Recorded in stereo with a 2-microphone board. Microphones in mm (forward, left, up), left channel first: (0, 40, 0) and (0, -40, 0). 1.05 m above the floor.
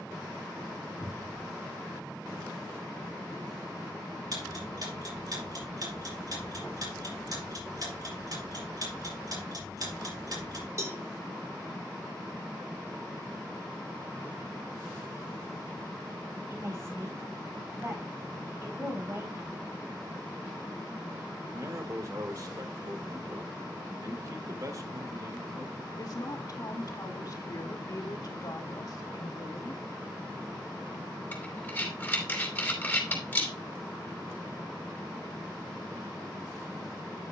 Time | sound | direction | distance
1.0 | a cupboard door | 25° left (ahead or behind) | 0.8 m
4.3 | ticking | 50° right (ahead or behind) | 5.5 m
10.8 | a cowbell | 40° right (ahead or behind) | 1.4 m
16.5 | a woman speaking | 35° right (ahead or behind) | 5 m
21.5 | a man speaking | 45° right (ahead or behind) | 1.4 m
26.0 | a woman speaking | 55° left (ahead or behind) | 2 m
31.3 | breathing | 25° left (ahead or behind) | 3 m